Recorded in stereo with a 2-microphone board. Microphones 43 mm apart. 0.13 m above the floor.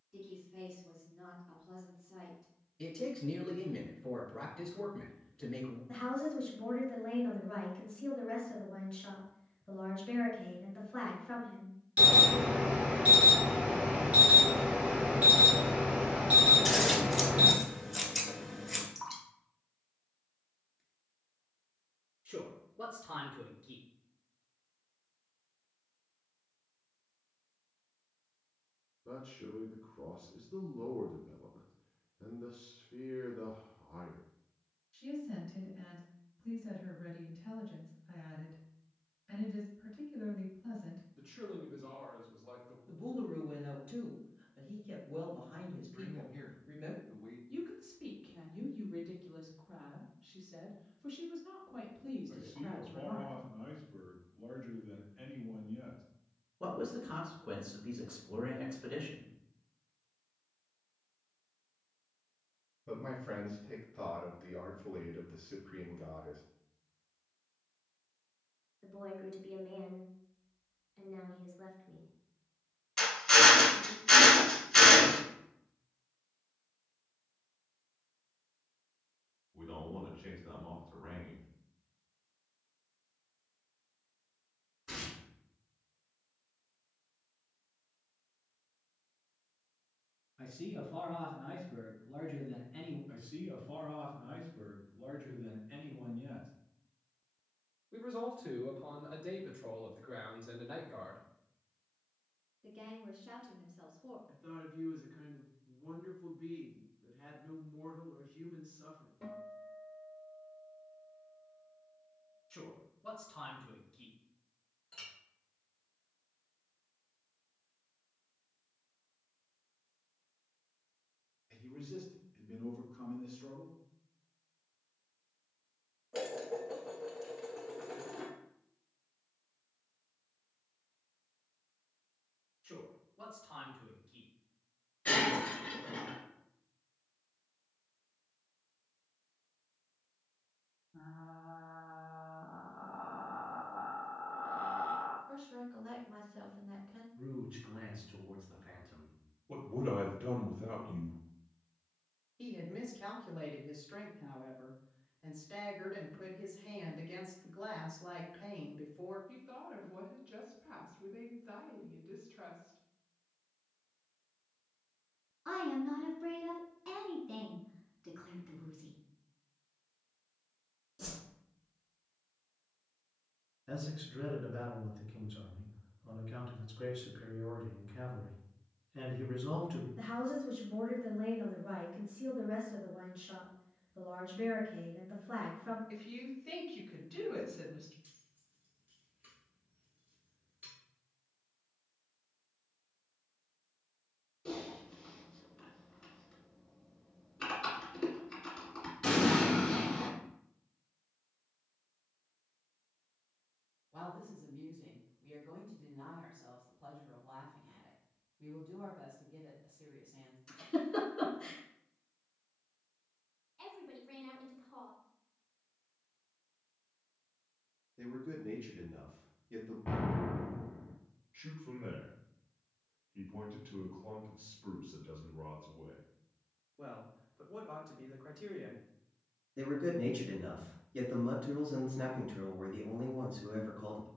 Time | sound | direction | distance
0.1 | a woman speaking | 20° right (ahead or behind) | 1.5 m
2.8 | a man speaking | 10° left (ahead or behind) | 1.5 m
5.9 | a woman speaking | 25° left (ahead or behind) | 1.2 m
12.0 | an alarm | 40° right (ahead or behind) | 1.8 m
16.6 | scissors | centre (ahead or behind) | 0.6 m
18.9 | dripping | 5° right (ahead or behind) | 0.8 m
22.2 | a man speaking | 40° right (ahead or behind) | 1.9 m
29.1 | a man speaking | 20° left (ahead or behind) | 1.8 m
34.9 | a woman speaking | centre (ahead or behind) | 1.5 m
41.2 | a man speaking | 20° right (ahead or behind) | 1.4 m
42.9 | a woman speaking | 40° right (ahead or behind) | 1.7 m
45.9 | a man speaking | 5° left (ahead or behind) | 1.2 m
47.5 | a woman speaking | 20° right (ahead or behind) | 1.6 m
52.3 | a man speaking | centre (ahead or behind) | 1.4 m
56.6 | a man speaking | 30° right (ahead or behind) | 1.3 m
62.9 | a man speaking | 10° left (ahead or behind) | 1.3 m
68.8 | a woman speaking | 5° left (ahead or behind) | 1.2 m
73.0 | a drill | 15° left (ahead or behind) | 0.9 m
79.5 | a man speaking | 30° right (ahead or behind) | 1.8 m
84.9 | tearing paper | 10° right (ahead or behind) | 1.8 m
90.4 | a man speaking | 20° left (ahead or behind) | 1.5 m
93.1 | a man speaking | 40° right (ahead or behind) | 1.5 m
97.9 | a man speaking | 40° right (ahead or behind) | 1.9 m
102.6 | a woman speaking | 25° right (ahead or behind) | 1.3 m
104.3 | a woman speaking | 25° right (ahead or behind) | 1.9 m
109.2 | a guitar | centre (ahead or behind) | 1.1 m
112.5 | a man speaking | 20° left (ahead or behind) | 1.3 m
114.9 | a clink | 15° left (ahead or behind) | 1.0 m
121.5 | a man speaking | 15° right (ahead or behind) | 1.6 m
126.1 | dishes clattering | 15° right (ahead or behind) | 0.9 m
132.6 | a man speaking | 35° right (ahead or behind) | 1.7 m
135.1 | breaking glass | 40° left (ahead or behind) | 1.0 m
140.9 | frying | 55° left (ahead or behind) | 0.5 m
145.3 | a woman speaking | 20° right (ahead or behind) | 1.1 m
147.2 | a man speaking | 30° right (ahead or behind) | 1.3 m
149.5 | a man speaking | 45° right (ahead or behind) | 1.8 m
152.4 | a woman speaking | 5° left (ahead or behind) | 1.3 m
159.3 | a woman speaking | 25° right (ahead or behind) | 1.3 m
165.4 | a woman speaking | 20° right (ahead or behind) | 1.8 m
171.0 | a whoosh | 10° right (ahead or behind) | 1.1 m
173.7 | a man speaking | 15° right (ahead or behind) | 1.3 m
180.0 | a woman speaking | 25° right (ahead or behind) | 1.8 m
185.9 | a woman speaking | centre (ahead or behind) | 1.0 m
188.0 | keys jangling | 55° right (ahead or behind) | 1.5 m
194.4 | typing on a keyboard | 15° left (ahead or behind) | 1.7 m
199.0 | an explosion | 15° left (ahead or behind) | 1.6 m
203.9 | a woman speaking | 45° right (ahead or behind) | 1.9 m
210.5 | a giggle | 20° left (ahead or behind) | 1.5 m
213.6 | a woman speaking | 10° left (ahead or behind) | 1.1 m
218.0 | a man speaking | 55° right (ahead or behind) | 2.0 m
219.9 | an explosion | 40° left (ahead or behind) | 0.7 m
221.3 | a man speaking | 55° right (ahead or behind) | 1.9 m
226.8 | a man speaking | 15° right (ahead or behind) | 1.4 m
229.6 | a man speaking | 40° right (ahead or behind) | 1.4 m